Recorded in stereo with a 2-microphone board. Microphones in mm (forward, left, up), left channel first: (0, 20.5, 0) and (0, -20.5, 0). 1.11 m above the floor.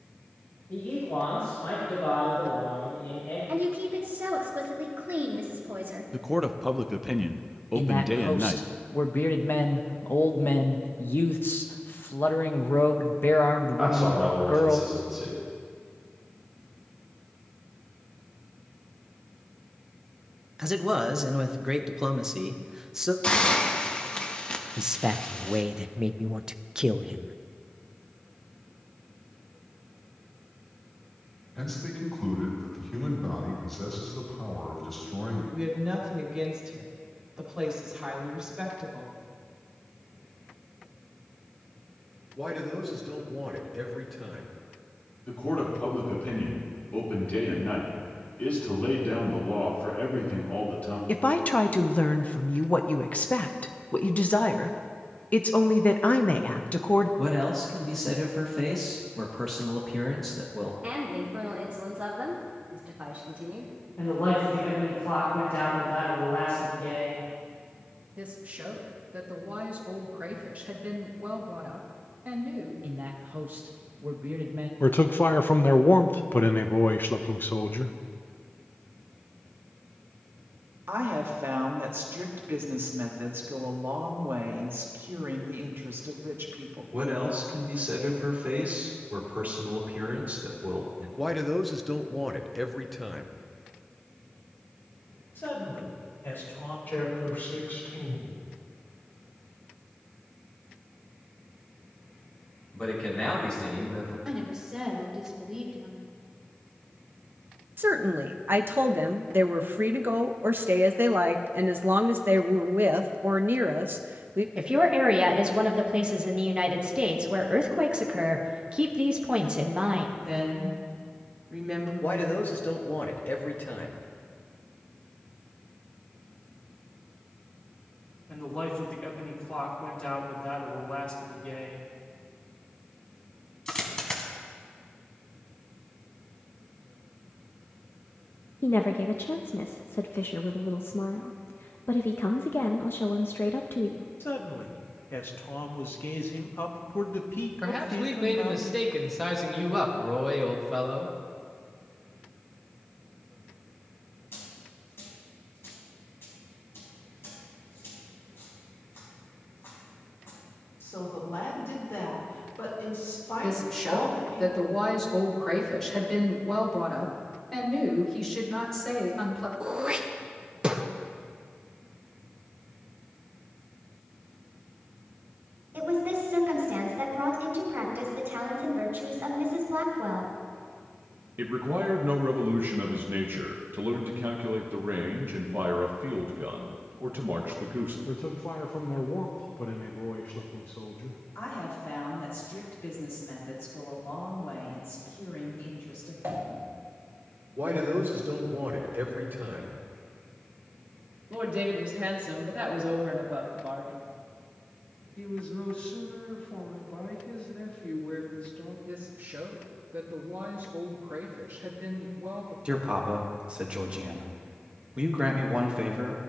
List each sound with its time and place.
0.7 s a man speaking: 85° left, 4 m
3.5 s a woman speaking: 60° right (ahead or behind), 2 m
6.1 s a man speaking: 5° right (ahead or behind), 0.6 m
7.8 s a man speaking: 60° left (ahead or behind), 1.0 m
13.8 s a man speaking: 5° right (ahead or behind), 5.5 m
20.6 s a man speaking: 15° right (ahead or behind), 0.9 m
23.2 s a hiss: 25° left (ahead or behind), 0.8 m
24.8 s a man speaking: 20° right (ahead or behind), 0.5 m
31.6 s a man speaking: 5° left (ahead or behind), 2.5 m
35.5 s a woman speaking: 20° right (ahead or behind), 2 m
42.4 s a man speaking: centre (ahead or behind), 1.6 m
45.3 s a man speaking: 40° left (ahead or behind), 4 m
51.1 s a woman speaking: 35° left (ahead or behind), 0.7 m
57.2 s a man speaking: 5° left (ahead or behind), 1.2 m
60.8 s a woman speaking: 30° right (ahead or behind), 1.7 m
64.0 s a man speaking: 70° left (ahead or behind), 3 m
68.2 s a woman speaking: 40° right (ahead or behind), 1.9 m
72.8 s a man speaking: 55° right (ahead or behind), 1.0 m
74.8 s a man speaking: 55° left (ahead or behind), 0.7 m
80.9 s a woman speaking: 80° right, 1.8 m
86.9 s a man speaking: 40° right (ahead or behind), 3 m
91.2 s a man speaking: centre (ahead or behind), 0.8 m
95.3 s a man speaking: 70° left (ahead or behind), 5.5 m
96.9 s a man speaking: 55° left (ahead or behind), 4.5 m
102.7 s a man speaking: 25° left (ahead or behind), 6 m
104.2 s a woman speaking: 10° right (ahead or behind), 3.5 m
107.8 s a woman speaking: 60° right (ahead or behind), 0.8 m
114.5 s a woman speaking: 25° right (ahead or behind), 1.4 m
120.2 s a woman speaking: 10° right (ahead or behind), 4 m
122.0 s a man speaking: 55° left (ahead or behind), 1.6 m
128.3 s a man speaking: 35° left (ahead or behind), 2.5 m
133.7 s a dropped coin: 20° left (ahead or behind), 1.7 m
138.6 s a woman speaking: 65° left (ahead or behind), 0.7 m
144.2 s a man speaking: 70° left (ahead or behind), 1.3 m
147.6 s a man speaking: centre (ahead or behind), 1.7 m
154.3 s a dropped coin: 75° left (ahead or behind), 4.5 m
160.8 s a woman speaking: 80° left, 4 m
163.4 s a woman speaking: 10° left (ahead or behind), 3 m
169.6 s throat clearing: 25° right (ahead or behind), 1.0 m
175.7 s a woman speaking: 65° right (ahead or behind), 3.5 m
181.4 s a man speaking: 60° right (ahead or behind), 1.1 m
188.1 s a man speaking: 65° left (ahead or behind), 1.1 m
191.3 s a woman speaking: 80° left, 2.5 m
196.2 s a pop: 65° right (ahead or behind), 2.5 m
197.6 s a man speaking: 60° right (ahead or behind), 3 m
201.3 s a woman speaking: 35° right (ahead or behind), 1.9 m
205.2 s a woman speaking: 35° left (ahead or behind), 3 m
208.9 s a woman speaking: 65° right (ahead or behind), 1.9 m
212.7 s a man speaking: 30° right (ahead or behind), 1.5 m